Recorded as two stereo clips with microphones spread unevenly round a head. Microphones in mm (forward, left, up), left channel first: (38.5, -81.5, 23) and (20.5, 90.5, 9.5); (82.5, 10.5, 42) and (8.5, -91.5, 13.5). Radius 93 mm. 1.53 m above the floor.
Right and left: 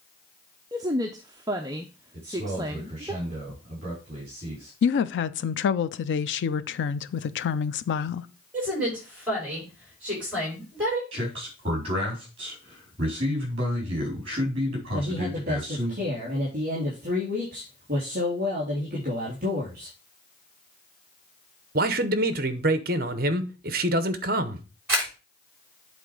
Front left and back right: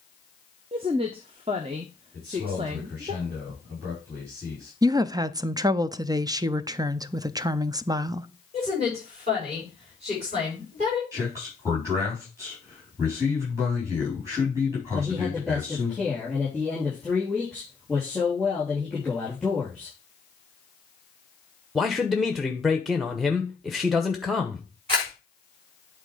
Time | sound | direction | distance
0.7 | a woman speaking | 170° left | 0.5 m
2.1 | a man speaking | 155° left | 4 m
4.8 | a woman speaking | 65° right | 0.6 m
8.5 | a woman speaking | straight behind | 6 m
11.1 | a man speaking | 160° left | 4 m
14.9 | a man speaking | 145° left | 4 m
21.8 | a man speaking | 140° left | 0.8 m
24.9 | a camera shutter | 175° left | 6 m